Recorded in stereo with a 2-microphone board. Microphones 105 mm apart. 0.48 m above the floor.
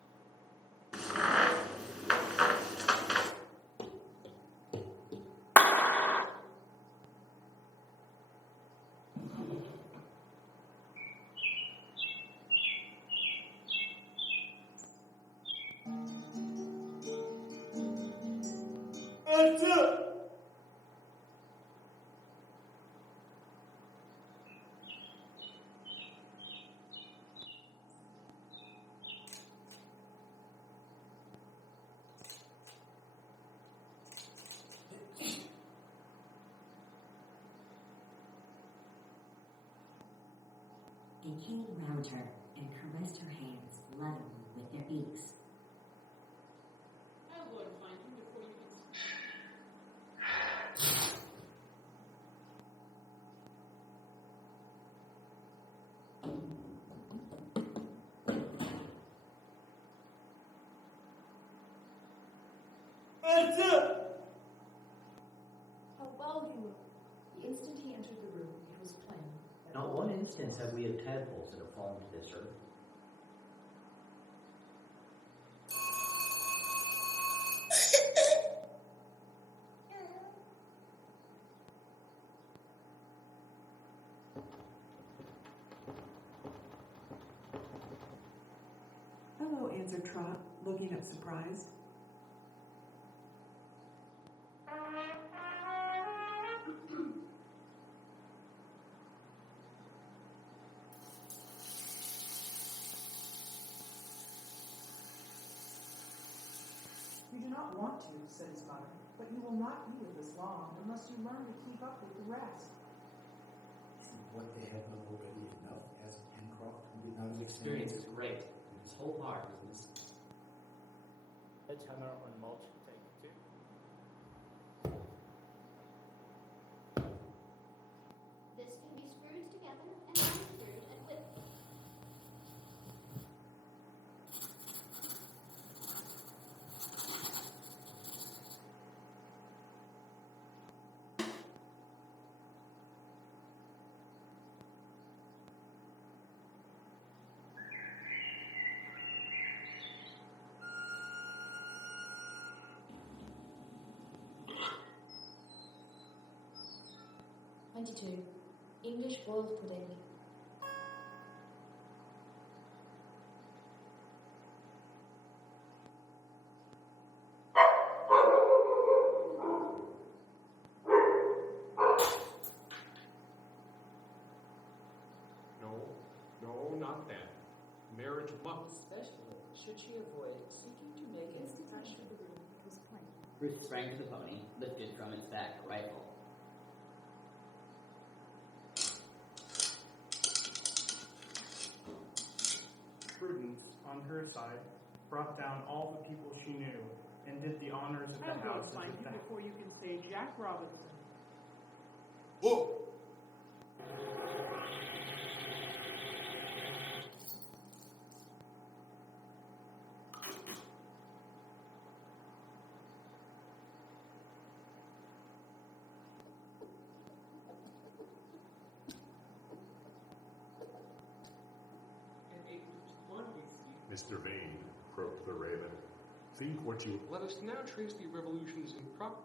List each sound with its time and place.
0.9 s a crack: 5° right (ahead or behind), 0.9 m
3.8 s running footsteps: 70° left (ahead or behind), 1.3 m; by 5.3 s 45° left (ahead or behind), 1.2 m
5.6 s a clap: 15° left (ahead or behind), 0.5 m
9.2 s a drawer: 80° right, 1.2 m
11.0 s a bird: 50° right (ahead or behind), 2.5 m
15.8 s a guitar: 40° right (ahead or behind), 3 m
19.3 s a scream: 40° right (ahead or behind), 1.6 m
24.5 s a bird: 30° right (ahead or behind), 2.5 m
29.3 s a camera shutter: 25° left (ahead or behind), 1.3 m
34.9 s a sneeze: 65° right (ahead or behind), 2.5 m
41.2 s a woman speaking: 65° right (ahead or behind), 3.5 m
47.3 s a woman speaking: 70° right (ahead or behind), 3.5 m
48.9 s breathing: 60° right (ahead or behind), 1.6 m
50.8 s tearing paper: 50° right (ahead or behind), 1.6 m
56.2 s running footsteps: 5° left (ahead or behind), 0.7 m; by 59.0 s 55° left (ahead or behind), 1.5 m
63.2 s a scream: 35° right (ahead or behind), 2 m
66.0 s a woman speaking: 45° left (ahead or behind), 1.1 m
67.3 s a woman speaking: 45° right (ahead or behind), 2.5 m
69.7 s a man speaking: 10° left (ahead or behind), 1.3 m
75.7 s a phone ringing: 40° right (ahead or behind), 4 m
77.7 s a baby crying: 5° right (ahead or behind), 0.8 m
79.9 s a child speaking: 75° left (ahead or behind), 1.3 m
84.3 s a rattle: 10° left (ahead or behind), 0.6 m
89.4 s a woman speaking: 20° left (ahead or behind), 1.0 m
94.7 s a trumpet: 20° right (ahead or behind), 1.9 m
96.7 s throat clearing: 55° left (ahead or behind), 1.4 m
100.9 s a running tap: 40° left (ahead or behind), 1.7 m
107.3 s a woman speaking: 45° right (ahead or behind), 1.3 m
114.0 s a man speaking: 25° left (ahead or behind), 2.0 m
117.3 s a man speaking: 70° right (ahead or behind), 2.5 m
120.0 s cutlery clinking: 75° right (ahead or behind), 1.8 m
121.7 s hammering: 35° right (ahead or behind), 0.7 m
128.5 s a woman speaking: 55° right (ahead or behind), 1.6 m
130.2 s tearing paper: 65° right (ahead or behind), 1.1 m
134.3 s writing: 65° left (ahead or behind), 0.7 m
141.2 s a snare drum: 5° left (ahead or behind), 0.8 m
147.6 s a bird: 50° right (ahead or behind), 0.8 m
150.6 s a violin: 20° right (ahead or behind), 0.8 m
152.9 s breathing: 80° left, 1.6 m
154.8 s a squeak: 60° right (ahead or behind), 1.5 m
157.7 s a woman speaking: 50° left (ahead or behind), 1.7 m
160.6 s a guitar: 50° right (ahead or behind), 0.9 m
167.6 s a dog barking: 5° left (ahead or behind), 1.4 m
172.0 s breaking glass: 70° right (ahead or behind), 3.5 m
175.6 s a man speaking: 5° right (ahead or behind), 1.3 m
178.6 s a woman speaking: 50° left (ahead or behind), 1.0 m
181.3 s a woman speaking: 25° left (ahead or behind), 1.1 m
183.4 s a man speaking: 15° left (ahead or behind), 1.0 m
188.8 s tapping: centre (ahead or behind), 1.5 m
193.2 s a man speaking: 20° left (ahead or behind), 1.0 m
198.2 s a woman speaking: 15° left (ahead or behind), 0.7 m
202.4 s a shout: centre (ahead or behind), 0.8 m
203.8 s sawing: 15° right (ahead or behind), 1.3 m
207.1 s keys jangling: 45° right (ahead or behind), 1.1 m
210.1 s tape being pulled: 15° left (ahead or behind), 1.5 m
216.2 s a whoosh: 45° left (ahead or behind), 0.6 m
222.3 s a woman speaking: 70° right (ahead or behind), 4 m
223.9 s a man speaking: 35° left (ahead or behind), 0.9 m
227.1 s a man speaking: 10° right (ahead or behind), 1.0 m